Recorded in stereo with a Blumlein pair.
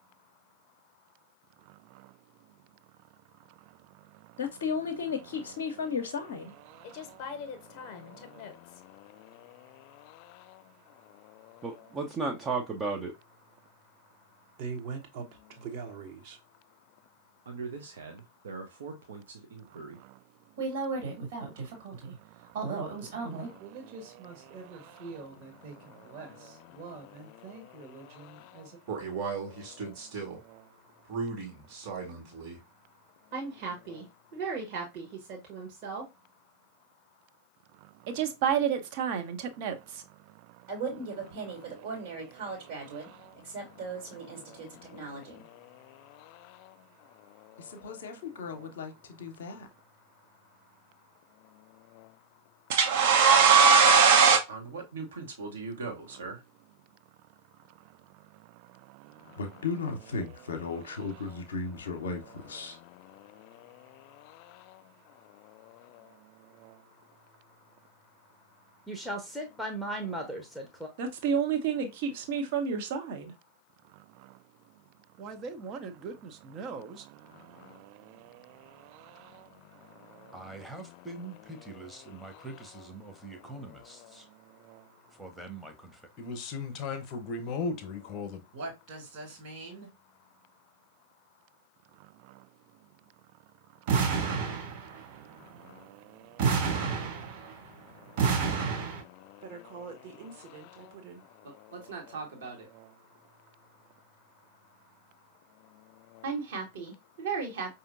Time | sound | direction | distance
4.4 | a woman speaking | 60° left | 0.6 m
6.8 | a woman speaking | 45° left | 0.8 m
11.6 | a man speaking | 20° right | 0.5 m
14.6 | a man speaking | 50° right | 0.9 m
17.4 | a man speaking | 60° right | 0.6 m
20.6 | a woman speaking | 55° right | 1.8 m
23.6 | a man speaking | 45° right | 1.3 m
28.9 | a man speaking | 45° right | 1.7 m
33.3 | a woman speaking | 45° right | 1.2 m
38.1 | a woman speaking | 50° right | 0.7 m
40.7 | a woman speaking | 60° right | 1.7 m
47.6 | a woman speaking | 60° left | 0.7 m
52.7 | a hair dryer | 55° right | 0.7 m
54.5 | a man speaking | 65° right | 1.0 m
59.4 | a man speaking | 65° left | 0.7 m
68.9 | a woman speaking | straight ahead | 0.7 m
71.0 | a woman speaking | 50° right | 0.8 m
75.2 | a man speaking | 35° right | 0.5 m
80.3 | a man speaking | 5° right | 0.8 m
86.2 | a man speaking | 35° left | 0.8 m
88.5 | a woman speaking | 45° right | 1.9 m
93.9 | an explosion | 50° right | 1.9 m
99.4 | a woman speaking | 50° right | 1.2 m
101.4 | a man speaking | 60° right | 1.4 m
106.2 | a woman speaking | 60° right | 1.3 m